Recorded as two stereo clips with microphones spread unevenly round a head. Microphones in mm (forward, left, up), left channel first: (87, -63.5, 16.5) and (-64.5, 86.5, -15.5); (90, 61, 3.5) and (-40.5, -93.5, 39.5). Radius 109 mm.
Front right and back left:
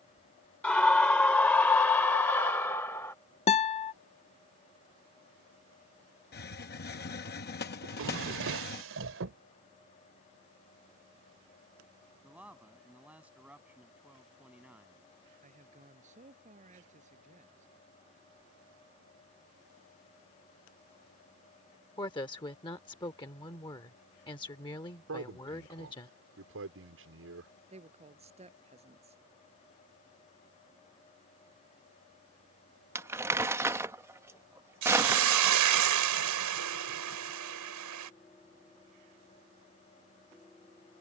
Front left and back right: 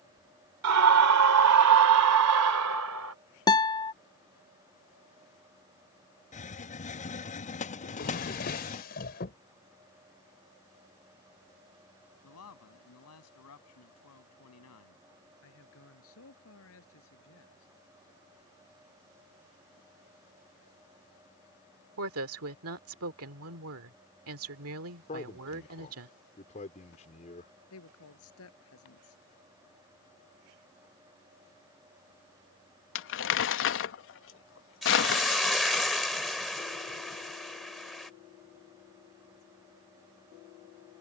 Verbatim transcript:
Porthos, who had not spoken one word, answered merely by a word and a gesture, replied the engineer. They were called steppe peasants.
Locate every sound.
0.6 s a scream: 130° right; by 3.1 s 125° right
3.5 s a guitar: 10° left
6.3 s a hiss: straight ahead
7.8 s a drawer: 105° left
12.2 s a man speaking: 50° left
15.4 s a man speaking: 80° left
22.0 s a woman speaking: 115° right
25.1 s a man speaking: 110° left
27.7 s a woman speaking: 75° left
33.0 s crumpling: 60° left
34.8 s a hiss: 145° left